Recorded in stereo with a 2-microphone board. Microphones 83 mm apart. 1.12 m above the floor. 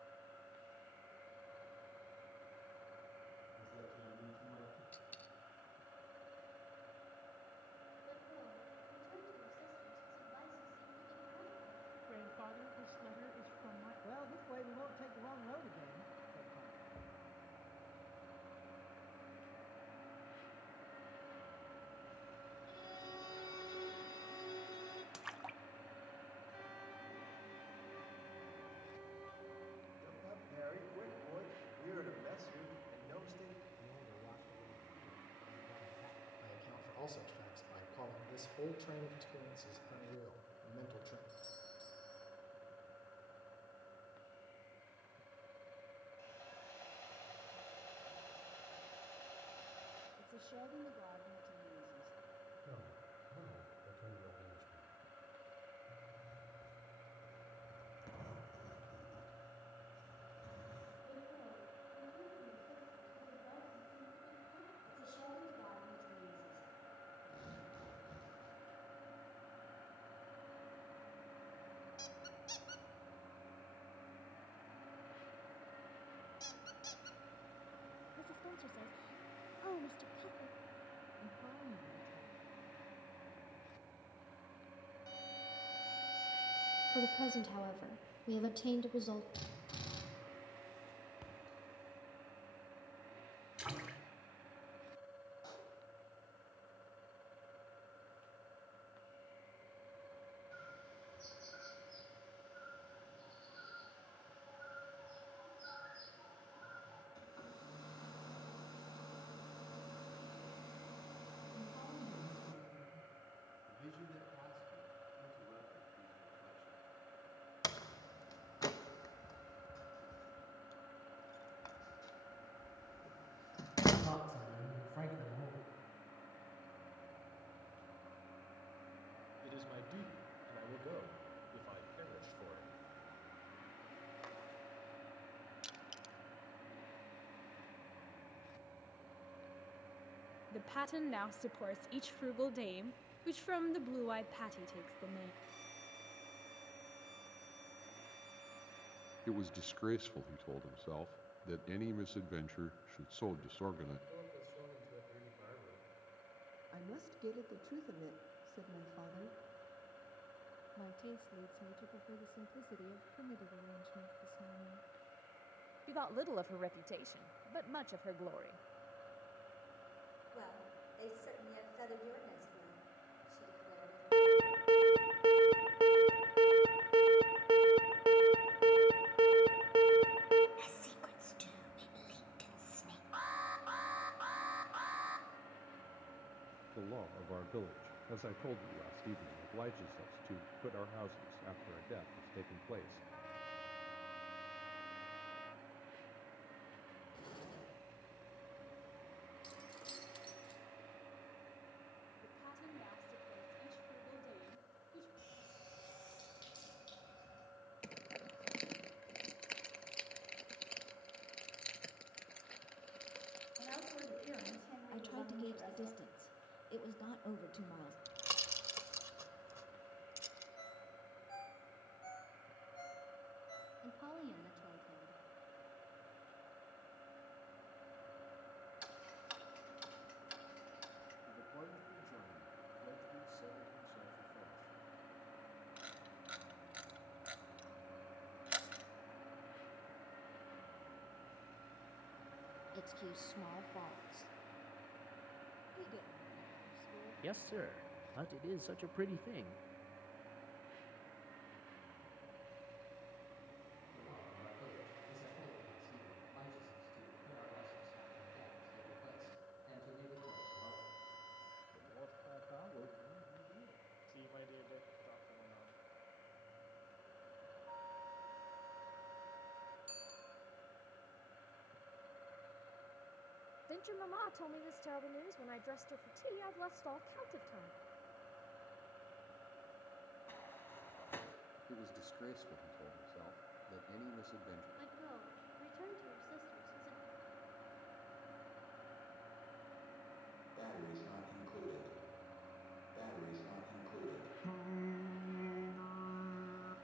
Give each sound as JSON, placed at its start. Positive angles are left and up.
{"t": 3.6, "sound": "a man speaking", "side_deg": 75, "distance_m": 9.0}
{"t": 4.9, "sound": "a dropped coin", "side_deg": 20, "distance_m": 0.7}
{"t": 8.1, "sound": "a woman speaking", "side_deg": 50, "distance_m": 7.5}
{"t": 12.1, "sound": "a woman speaking", "side_deg": -20, "distance_m": 1.6}
{"t": 14.0, "sound": "a man speaking", "side_deg": 20, "distance_m": 1.1}
{"t": 16.9, "sound": "a thud", "side_deg": 45, "distance_m": 1.9}
{"t": 22.7, "sound": "a violin", "side_deg": 60, "distance_m": 2.5}
{"t": 25.1, "sound": "a splash", "side_deg": -5, "distance_m": 0.5}
{"t": 26.5, "sound": "a flute", "side_deg": -10, "distance_m": 3.0}
{"t": 30.0, "sound": "a man speaking", "side_deg": -35, "distance_m": 3.5}
{"t": 33.8, "sound": "a man speaking", "side_deg": 30, "distance_m": 3.0}
{"t": 36.4, "sound": "a man speaking", "side_deg": 70, "distance_m": 3.0}
{"t": 41.3, "sound": "a doorbell", "side_deg": 85, "distance_m": 4.0}
{"t": 46.2, "sound": "sawing", "side_deg": 30, "distance_m": 6.0}
{"t": 50.2, "sound": "a woman speaking", "side_deg": -70, "distance_m": 1.9}
{"t": 52.6, "sound": "a man speaking", "side_deg": -55, "distance_m": 3.0}
{"t": 55.9, "sound": "a zipper", "side_deg": 55, "distance_m": 8.0}
{"t": 61.0, "sound": "a woman speaking", "side_deg": 75, "distance_m": 6.0}
{"t": 64.9, "sound": "a woman speaking", "side_deg": 65, "distance_m": 9.0}
{"t": 67.3, "sound": "tearing paper", "side_deg": 75, "distance_m": 9.5}
{"t": 72.0, "sound": "a squeak", "side_deg": 55, "distance_m": 1.2}
{"t": 78.2, "sound": "a woman speaking", "side_deg": 75, "distance_m": 0.6}
{"t": 81.2, "sound": "a woman speaking", "side_deg": -30, "distance_m": 1.6}
{"t": 85.1, "sound": "a violin", "side_deg": 50, "distance_m": 0.6}
{"t": 86.9, "sound": "a woman speaking", "side_deg": 70, "distance_m": 2.0}
{"t": 89.3, "sound": "a drill", "side_deg": 85, "distance_m": 3.5}
{"t": 91.2, "sound": "a splash", "side_deg": -10, "distance_m": 3.5}
{"t": 95.4, "sound": "a pop", "side_deg": 55, "distance_m": 4.0}
{"t": 100.5, "sound": "a bird", "side_deg": 15, "distance_m": 7.0}
{"t": 107.2, "sound": "a hair dryer", "side_deg": 55, "distance_m": 3.5}
{"t": 111.5, "sound": "a woman speaking", "side_deg": 65, "distance_m": 7.0}
{"t": 113.7, "sound": "a man speaking", "side_deg": -5, "distance_m": 7.5}
{"t": 117.6, "sound": "a door slam", "side_deg": 45, "distance_m": 0.9}
{"t": 124.0, "sound": "a man speaking", "side_deg": 35, "distance_m": 7.0}
{"t": 129.4, "sound": "a man speaking", "side_deg": -65, "distance_m": 2.0}
{"t": 134.2, "sound": "a clap", "side_deg": 10, "distance_m": 5.5}
{"t": 135.6, "sound": "crushing", "side_deg": -10, "distance_m": 0.8}
{"t": 140.5, "sound": "a woman speaking", "side_deg": 5, "distance_m": 0.6}
{"t": 145.4, "sound": "a violin", "side_deg": 0, "distance_m": 7.5}
{"t": 149.3, "sound": "a man speaking", "side_deg": 10, "distance_m": 0.5}
{"t": 154.1, "sound": "a man speaking", "side_deg": -35, "distance_m": 5.0}
{"t": 156.7, "sound": "a woman speaking", "side_deg": -50, "distance_m": 1.6}
{"t": 160.8, "sound": "a woman speaking", "side_deg": 75, "distance_m": 0.8}
{"t": 165.9, "sound": "a woman speaking", "side_deg": -35, "distance_m": 0.5}
{"t": 170.3, "sound": "a woman speaking", "side_deg": 40, "distance_m": 5.0}
{"t": 174.1, "sound": "an alarm", "side_deg": -75, "distance_m": 1.1}
{"t": 180.6, "sound": "whispering", "side_deg": 15, "distance_m": 1.4}
{"t": 183.1, "sound": "an alarm", "side_deg": -20, "distance_m": 2.5}
{"t": 186.8, "sound": "a man speaking", "side_deg": -30, "distance_m": 0.6}
{"t": 193.1, "sound": "a trumpet", "side_deg": 0, "distance_m": 1.4}
{"t": 197.1, "sound": "an explosion", "side_deg": 75, "distance_m": 6.0}
{"t": 199.4, "sound": "keys jangling", "side_deg": 85, "distance_m": 2.5}
{"t": 202.2, "sound": "a woman speaking", "side_deg": 55, "distance_m": 2.5}
{"t": 205.2, "sound": "a running tap", "side_deg": 65, "distance_m": 7.5}
{"t": 207.8, "sound": "crushing", "side_deg": 15, "distance_m": 0.9}
{"t": 213.6, "sound": "a woman speaking", "side_deg": 15, "distance_m": 7.0}
{"t": 214.9, "sound": "a woman speaking", "side_deg": 80, "distance_m": 1.6}
{"t": 218.1, "sound": "a pop", "side_deg": -30, "distance_m": 1.2}
{"t": 220.6, "sound": "a ringtone", "side_deg": 55, "distance_m": 3.5}
{"t": 223.8, "sound": "a woman speaking", "side_deg": -15, "distance_m": 2.5}
{"t": 228.8, "sound": "ticking", "side_deg": -15, "distance_m": 2.5}
{"t": 231.3, "sound": "a man speaking", "side_deg": 40, "distance_m": 2.5}
{"t": 235.8, "sound": "a camera shutter", "side_deg": -20, "distance_m": 1.3}
{"t": 242.7, "sound": "a woman speaking", "side_deg": 60, "distance_m": 1.1}
{"t": 245.8, "sound": "a woman speaking", "side_deg": 75, "distance_m": 1.0}
{"t": 247.2, "sound": "a man speaking", "side_deg": -20, "distance_m": 0.6}
{"t": 253.9, "sound": "a man speaking", "side_deg": 45, "distance_m": 8.5}
{"t": 260.2, "sound": "a violin", "side_deg": 80, "distance_m": 5.5}
{"t": 261.7, "sound": "a man speaking", "side_deg": 75, "distance_m": 2.0}
{"t": 264.1, "sound": "a man speaking", "side_deg": 75, "distance_m": 2.5}
{"t": 267.7, "sound": "a flute", "side_deg": -40, "distance_m": 1.1}
{"t": 269.9, "sound": "a bicycle bell", "side_deg": -15, "distance_m": 3.5}
{"t": 273.7, "sound": "a woman speaking", "side_deg": 35, "distance_m": 0.6}
{"t": 280.3, "sound": "a sliding door", "side_deg": 25, "distance_m": 1.3}
{"t": 281.7, "sound": "a man speaking", "side_deg": 45, "distance_m": 1.3}
{"t": 284.8, "sound": "a woman speaking", "side_deg": -10, "distance_m": 3.0}
{"t": 290.6, "sound": "breathing", "side_deg": 70, "distance_m": 6.0}
{"t": 294.4, "sound": "singing", "side_deg": 35, "distance_m": 1.3}